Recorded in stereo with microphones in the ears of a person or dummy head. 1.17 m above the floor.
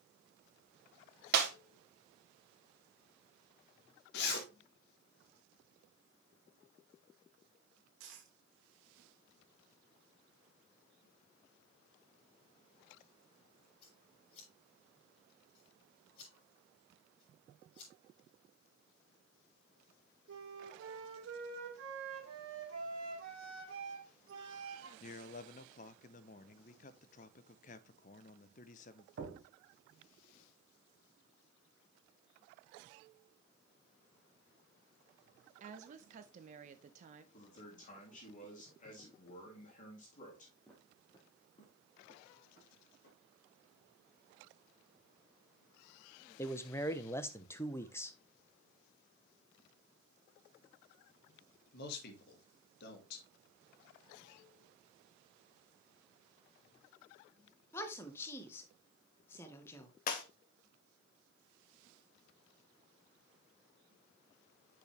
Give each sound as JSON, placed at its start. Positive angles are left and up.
{"t": 1.3, "sound": "breaking glass", "side_deg": -60, "distance_m": 1.5}
{"t": 4.1, "sound": "a zipper", "side_deg": 65, "distance_m": 1.9}
{"t": 8.0, "sound": "a dropped coin", "side_deg": -75, "distance_m": 2.0}
{"t": 13.8, "sound": "scissors", "side_deg": 40, "distance_m": 3.5}
{"t": 20.3, "sound": "a flute", "side_deg": -85, "distance_m": 2.0}
{"t": 25.0, "sound": "a man speaking", "side_deg": 35, "distance_m": 0.5}
{"t": 29.2, "sound": "a thud", "side_deg": -60, "distance_m": 1.6}
{"t": 35.6, "sound": "a woman speaking", "side_deg": -45, "distance_m": 0.8}
{"t": 37.3, "sound": "a man speaking", "side_deg": 40, "distance_m": 2.5}
{"t": 40.7, "sound": "footsteps", "side_deg": 5, "distance_m": 2.0}
{"t": 46.4, "sound": "a man speaking", "side_deg": 10, "distance_m": 0.5}
{"t": 51.7, "sound": "a man speaking", "side_deg": 60, "distance_m": 1.7}
{"t": 57.7, "sound": "a woman speaking", "side_deg": 20, "distance_m": 1.1}
{"t": 60.1, "sound": "breaking glass", "side_deg": 40, "distance_m": 0.7}